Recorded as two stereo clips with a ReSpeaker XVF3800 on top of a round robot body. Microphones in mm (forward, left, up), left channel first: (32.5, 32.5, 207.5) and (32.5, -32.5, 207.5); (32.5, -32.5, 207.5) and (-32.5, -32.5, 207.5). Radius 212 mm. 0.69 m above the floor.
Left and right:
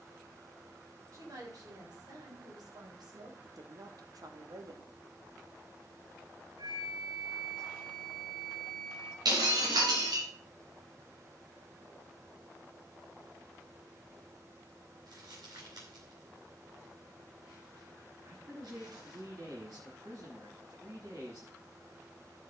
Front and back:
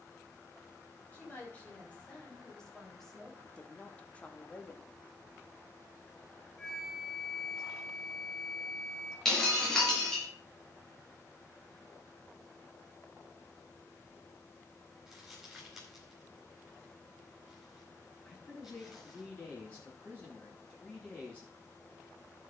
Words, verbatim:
She might if she had a son who was fond of smoke but did not try regularly. I could have waited three days. A prisoner, three days.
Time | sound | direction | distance
1.1 | a woman speaking | 65° right | 6.5 m
3.4 | a woman speaking | 70° right | 2 m
6.6 | a flute | 85° right | 3.5 m
9.2 | breaking glass | 80° right | 7 m
15.1 | crumpling | 90° right | 9.5 m
18.2 | a man speaking | 70° right | 10 m